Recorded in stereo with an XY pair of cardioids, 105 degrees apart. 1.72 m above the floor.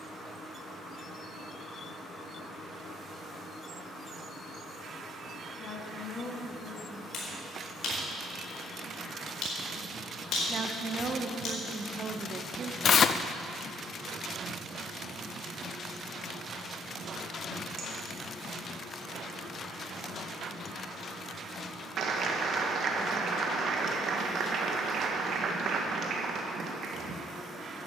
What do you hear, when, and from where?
5.6 s a woman speaking: 40° left, 2.5 m
7.1 s a finger snap: 60° left, 4.5 m
10.5 s a woman speaking: 45° right, 1.7 m
12.8 s tearing paper: 50° left, 0.6 m
17.8 s a clink: 40° right, 3 m
22.0 s a clap: 60° right, 1.8 m